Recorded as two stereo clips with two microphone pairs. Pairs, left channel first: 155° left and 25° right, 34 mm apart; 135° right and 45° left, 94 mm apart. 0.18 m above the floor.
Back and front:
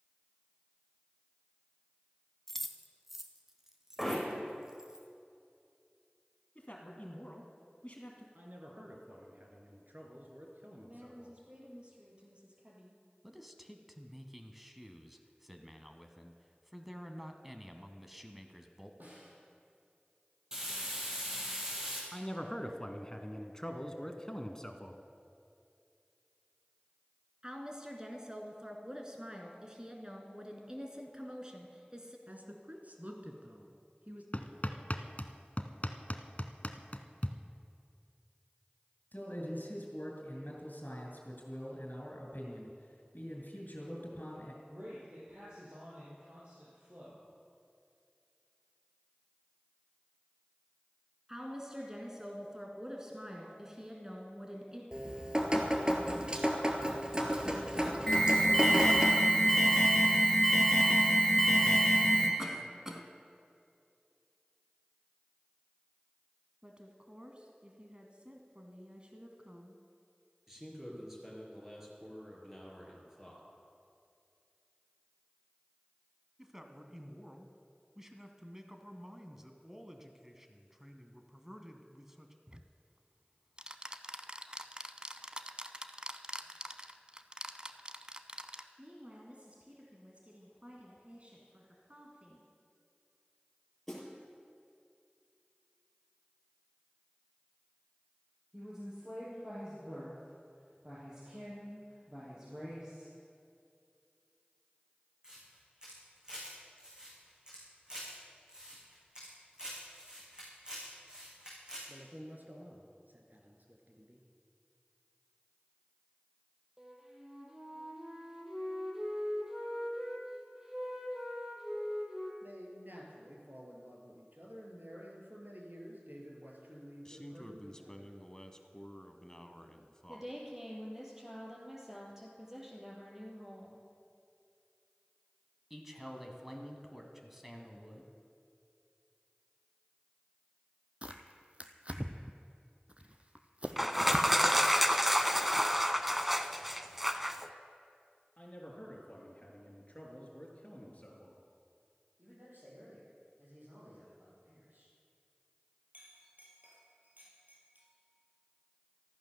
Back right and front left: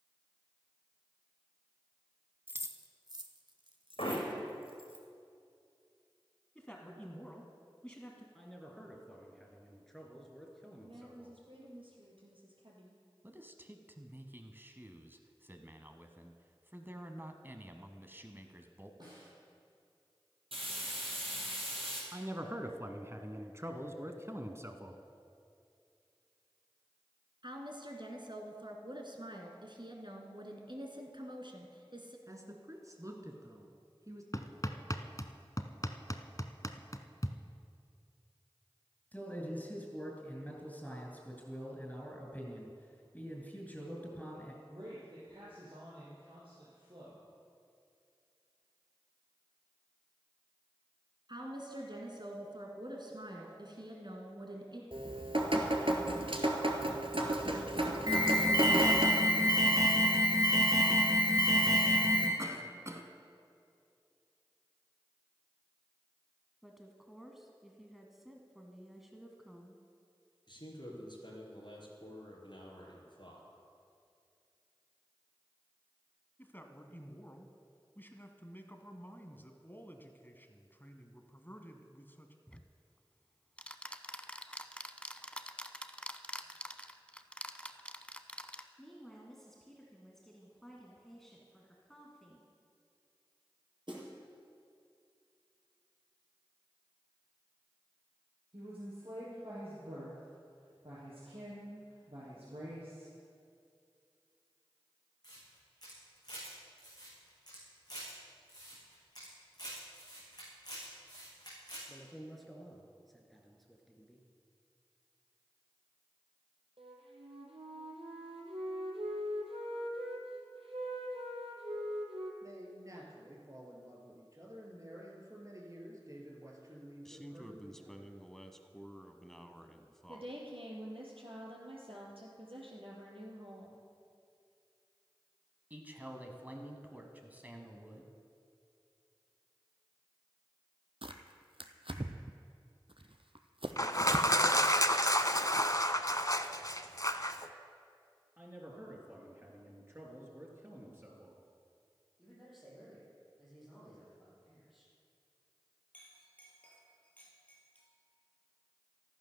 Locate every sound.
2.5 s keys jangling: 85° left, 0.8 m; by 5.0 s 45° left, 2.5 m
4.0 s hammering: 120° right, 6 m
6.5 s a man speaking: 150° left, 1.5 m
8.3 s a man speaking: 50° right, 3 m
10.8 s a woman speaking: 30° left, 4 m
13.2 s a man speaking: 50° left, 1.1 m
19.0 s a snare drum: 5° left, 7.5 m
20.5 s frying: 50° left, 4.5 m
22.1 s a man speaking: 90° left, 1.3 m
27.4 s a woman speaking: 40° left, 2 m
32.3 s a woman speaking: straight ahead, 2 m
34.3 s hammering: 175° right, 0.9 m
39.1 s a man speaking: 150° left, 2.5 m
44.6 s a man speaking: 10° left, 4.5 m
51.3 s a woman speaking: 45° left, 2 m
54.9 s dripping: 40° left, 1.7 m
58.1 s an alarm: 80° left, 2.5 m
62.4 s a cough: 35° left, 1.7 m
66.6 s a woman speaking: 40° right, 1.4 m
70.5 s a man speaking: 105° right, 4 m
76.4 s a man speaking: 90° right, 1.3 m
82.5 s ticking: 65° right, 0.6 m
88.8 s a woman speaking: 50° right, 1.9 m
93.9 s a snare drum: 75° left, 4.5 m
98.5 s a woman speaking: 40° left, 5.5 m
105.2 s a camera shutter: 90° right, 7.5 m
111.9 s a man speaking: 45° right, 2.5 m
116.8 s a flute: 50° left, 2.5 m
122.4 s a man speaking: 5° right, 3.5 m
127.0 s a man speaking: 145° left, 1.1 m
130.1 s a woman speaking: 50° left, 4 m
135.7 s a man speaking: 40° left, 1.5 m
141.0 s tearing paper: 25° left, 1.0 m
143.8 s crushing: 110° right, 0.7 m
148.4 s a man speaking: 105° left, 3 m
152.2 s a man speaking: 40° right, 7 m
155.9 s a clink: 60° right, 3.5 m